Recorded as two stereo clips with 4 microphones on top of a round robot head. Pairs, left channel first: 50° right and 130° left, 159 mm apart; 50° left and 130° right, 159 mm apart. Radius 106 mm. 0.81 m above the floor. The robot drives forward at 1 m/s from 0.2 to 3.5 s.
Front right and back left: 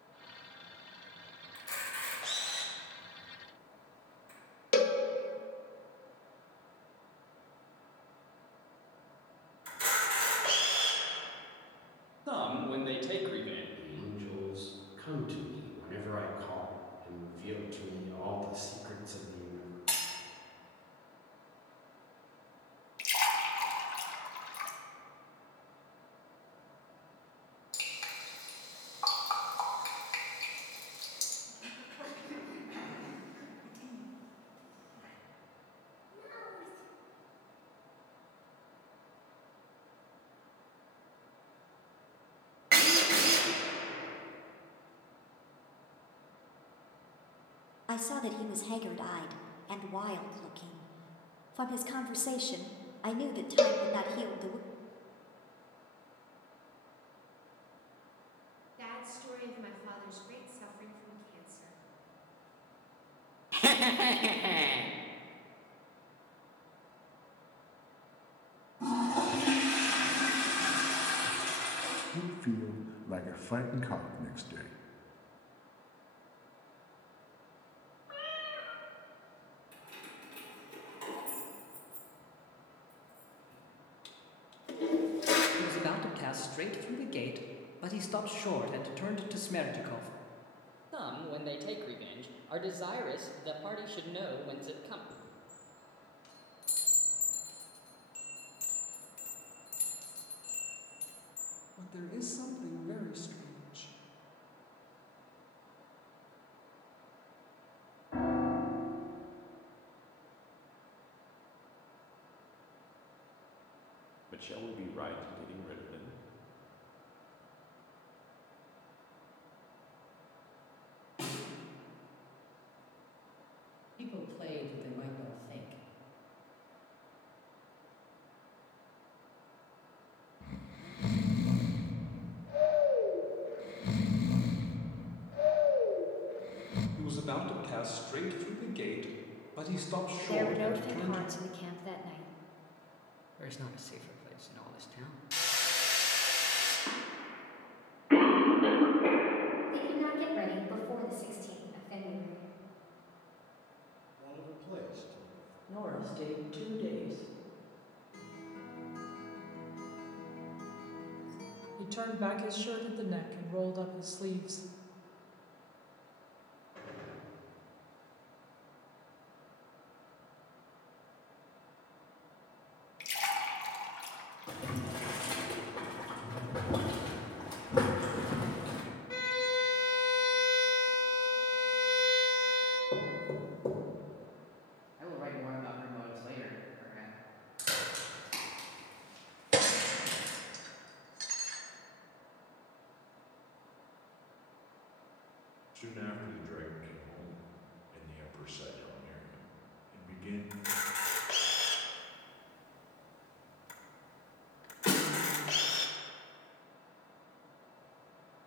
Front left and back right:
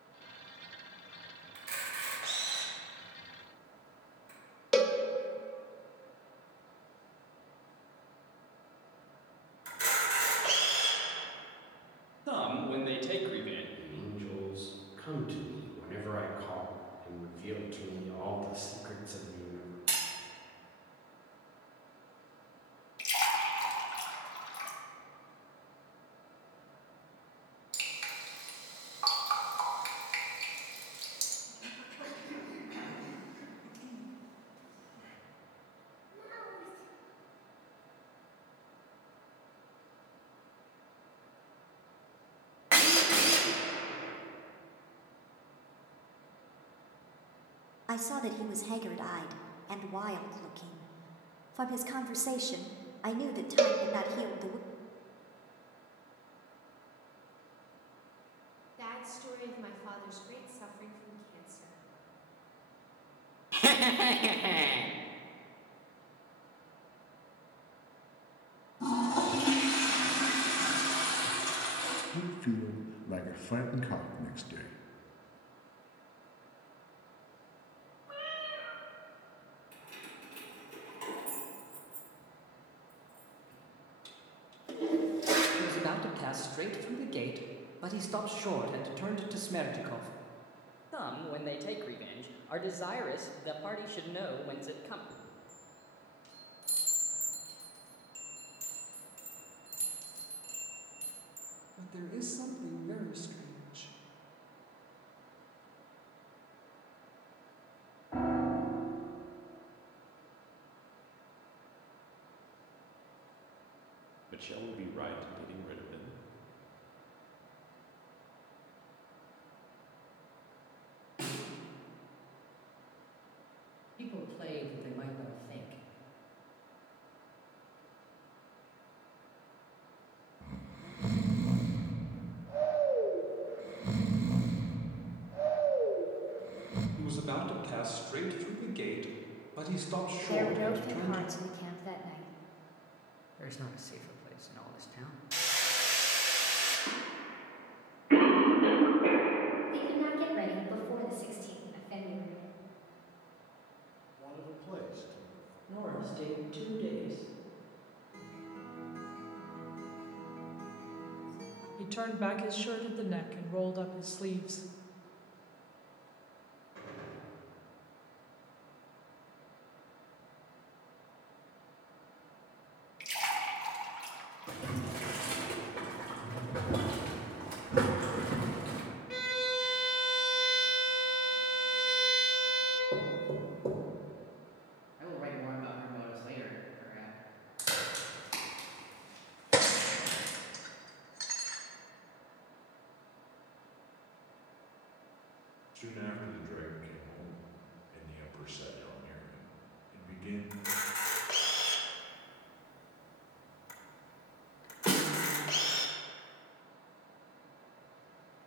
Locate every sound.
1.6 s a camera shutter: 110° right, 1.2 m; by 4.4 s 155° right, 2.5 m
4.7 s a cowbell: 40° right, 0.8 m
9.7 s a camera shutter: 170° right, 2.5 m
12.3 s a man speaking: 170° right, 1.2 m
13.8 s a man speaking: 150° left, 3 m
19.9 s breaking glass: 135° right, 1.6 m
23.0 s a splash: 15° right, 0.7 m
27.7 s dripping: 120° right, 1.2 m
31.5 s throat clearing: 150° right, 1.5 m
36.1 s a child speaking: 100° right, 1.8 m
42.7 s a drill: 150° left, 1.3 m
47.9 s a woman speaking: 80° right, 0.6 m
53.6 s a cowbell: 110° right, 0.8 m
58.8 s a woman speaking: 160° left, 1.0 m
63.5 s laughter: straight behind, 0.6 m
68.8 s a toilet flushing: 20° left, 0.7 m
72.1 s a man speaking: 25° left, 0.6 m
78.1 s a cat meowing: 65° right, 1.7 m
79.7 s keys jangling: 170° right, 2.5 m
84.0 s a toilet flushing: 60° right, 0.8 m
85.6 s a man speaking: 70° right, 0.7 m
90.9 s a man speaking: 110° left, 0.6 m
95.1 s a chime: 60° right, 1.6 m
101.8 s a woman speaking: 90° right, 0.9 m
108.1 s a piano: 30° right, 1.2 m
114.3 s a man speaking: 125° right, 0.7 m
121.2 s a snare drum: 100° right, 2 m
124.0 s a man speaking: 30° right, 1.5 m
130.4 s snoring: 60° right, 0.5 m
137.0 s a man speaking: 90° right, 1.3 m
140.2 s a woman speaking: 15° right, 0.8 m
143.4 s a man speaking: 15° right, 0.7 m
145.3 s hammering: 60° right, 1.6 m
146.9 s a cough: 145° right, 1.6 m
149.7 s a woman speaking: 120° right, 1.9 m
154.2 s a man speaking: 150° left, 1.7 m
155.7 s a woman speaking: 95° right, 2.0 m
158.1 s a guitar: 55° right, 0.9 m
161.8 s a woman speaking: 125° left, 0.8 m
166.8 s a gunshot: 130° right, 2.5 m
173.0 s a splash: 45° right, 0.9 m
174.5 s boiling: 110° right, 1.5 m
179.1 s a violin: 45° right, 1.1 m
182.9 s knocking: 85° right, 1.7 m
185.0 s a man speaking: 155° right, 1.1 m
187.6 s a crack: 165° left, 2.5 m
189.5 s breaking glass: 160° left, 0.6 m
195.8 s a man speaking: 90° right, 1.9 m
200.5 s a camera shutter: 15° right, 1.2 m
204.9 s a snare drum: 55° right, 1.4 m